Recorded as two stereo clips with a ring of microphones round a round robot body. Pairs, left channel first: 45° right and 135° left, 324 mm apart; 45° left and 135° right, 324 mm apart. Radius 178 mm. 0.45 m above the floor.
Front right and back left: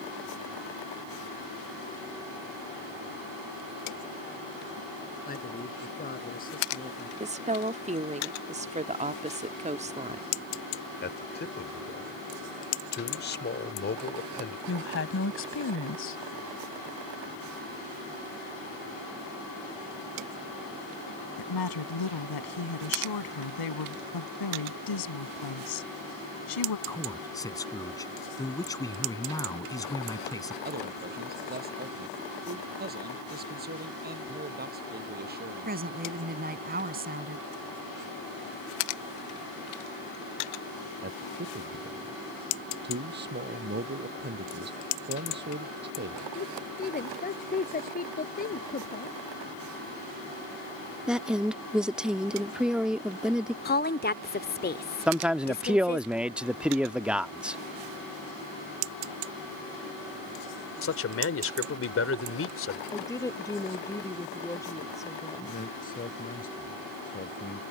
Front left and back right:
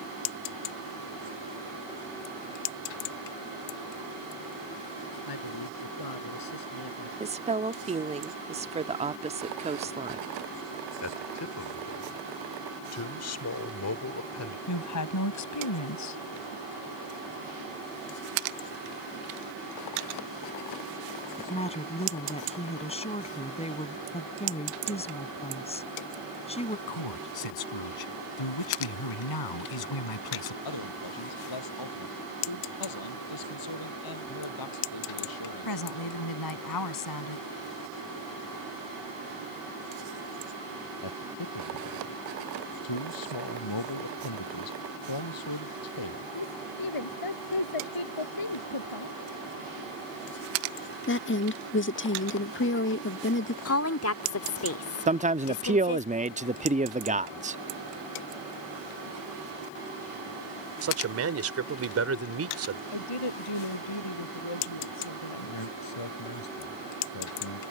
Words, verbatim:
His fellow feeling is for the opposite coastline. At the tip of the boat, two small mobile appendages. You had no experience. It mattered little that he had assured her they were a very dismal place. She would call, said Scrooge. The which we hurry now is when my place of other importance thus opened, proved puzzling, disconcerting, and paradoxically reassuring. Presently the midnight hour sounded. At the tip of the boat, two small mobile appendages form a sort of tail. Even let's say such hateful things, Papa. That end was attained in a priori of Benedict. Appalling depths of space. Sometimes an appeal is made to the pity of the gods. Such a manuscript will be better than meat, said. I did it do no duty with the regiment, said.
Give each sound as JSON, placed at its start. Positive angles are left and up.
{"t": 5.3, "sound": "a man speaking", "azimuth_deg": 20}
{"t": 7.2, "sound": "a woman speaking", "azimuth_deg": 180}
{"t": 11.0, "sound": "a man speaking", "azimuth_deg": 10}
{"t": 14.7, "sound": "a woman speaking", "azimuth_deg": 5}
{"t": 21.4, "sound": "a woman speaking", "azimuth_deg": -25}
{"t": 26.9, "sound": "a man speaking", "azimuth_deg": 35}
{"t": 30.6, "sound": "a man speaking", "azimuth_deg": 70}
{"t": 35.6, "sound": "a woman speaking", "azimuth_deg": 70}
{"t": 41.0, "sound": "a man speaking", "azimuth_deg": 75}
{"t": 46.4, "sound": "a woman speaking", "azimuth_deg": 20}
{"t": 51.1, "sound": "a woman speaking", "azimuth_deg": 50}
{"t": 53.6, "sound": "a woman speaking", "azimuth_deg": 10}
{"t": 55.1, "sound": "a man speaking", "azimuth_deg": -145}
{"t": 60.8, "sound": "a man speaking", "azimuth_deg": -90}
{"t": 62.9, "sound": "a woman speaking", "azimuth_deg": 35}
{"t": 65.4, "sound": "a man speaking", "azimuth_deg": 20}